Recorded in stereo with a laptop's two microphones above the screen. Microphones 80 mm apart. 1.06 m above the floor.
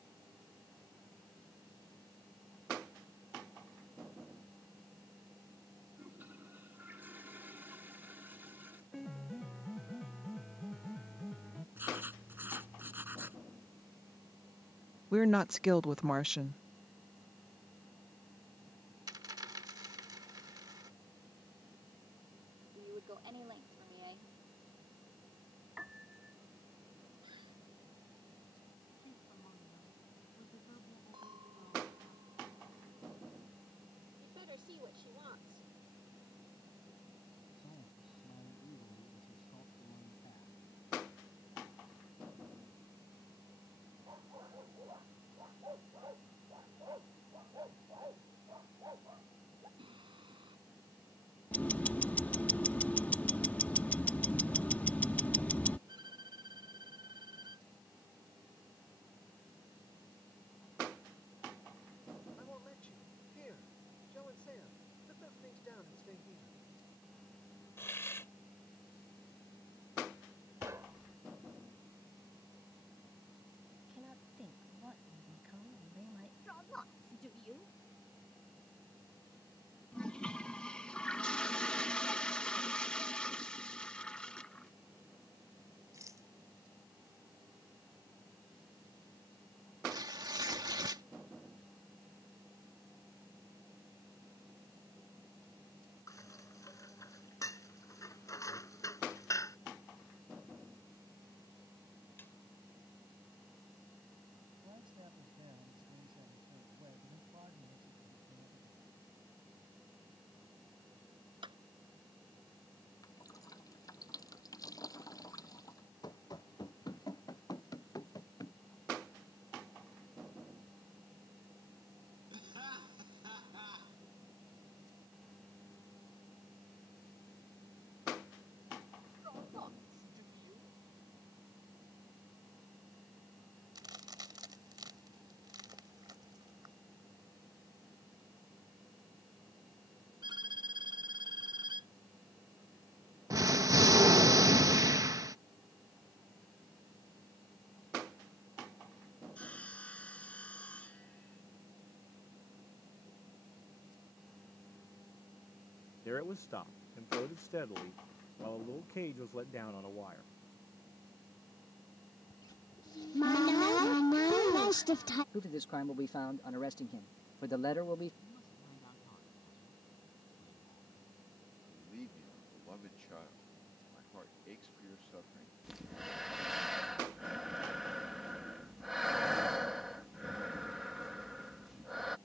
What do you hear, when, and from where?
5.9 s a toilet flushing: 25° right (ahead or behind)
8.9 s a piano: centre (ahead or behind)
11.8 s writing: 25° right (ahead or behind)
15.1 s a woman speaking: 5° right (ahead or behind)
19.1 s a dropped coin: 50° right (ahead or behind)
22.8 s a woman speaking: 70° right (ahead or behind)
25.8 s a piano: 10° right (ahead or behind)
27.2 s a bird: 75° right (ahead or behind)
29.0 s a woman speaking: 85° left
31.1 s a clink: 80° right
34.2 s a woman speaking: 80° right
37.6 s a man speaking: 80° left
44.1 s a dog barking: 50° right (ahead or behind)
49.8 s singing: 85° right
51.5 s ticking: 20° left (ahead or behind)
55.9 s a violin: 60° right (ahead or behind)
62.4 s a man speaking: 15° left (ahead or behind)
67.8 s a hiss: 30° left (ahead or behind)
70.6 s knocking: 35° right (ahead or behind)
73.9 s a woman speaking: 5° right (ahead or behind)
76.5 s a woman speaking: 5° left (ahead or behind)
79.9 s a toilet flushing: 10° left (ahead or behind)
85.9 s a rattle: 40° right (ahead or behind)
89.8 s tearing paper: 55° right (ahead or behind)
96.1 s dishes clattering: 45° left (ahead or behind)
102.2 s a snare drum: 25° left (ahead or behind)
104.6 s a man speaking: 75° right (ahead or behind)
111.4 s a clap: 85° right
113.0 s dripping: 50° left (ahead or behind)
116.0 s running footsteps: 55° left (ahead or behind); by 118.6 s 50° left (ahead or behind)
122.3 s laughter: 70° right (ahead or behind)
129.2 s a woman speaking: 55° right (ahead or behind)
133.8 s a crack: 60° right (ahead or behind)
140.2 s a violin: 65° right (ahead or behind)
143.3 s an explosion: 45° right (ahead or behind)
149.3 s sawing: 15° left (ahead or behind)
156.1 s a man speaking: 35° left (ahead or behind)
162.3 s a cupboard door: 55° left (ahead or behind)
165.3 s a man speaking: 55° left (ahead or behind)
168.2 s a man speaking: 65° left (ahead or behind)
171.7 s a man speaking: 10° left (ahead or behind)
175.6 s breathing: 5° right (ahead or behind)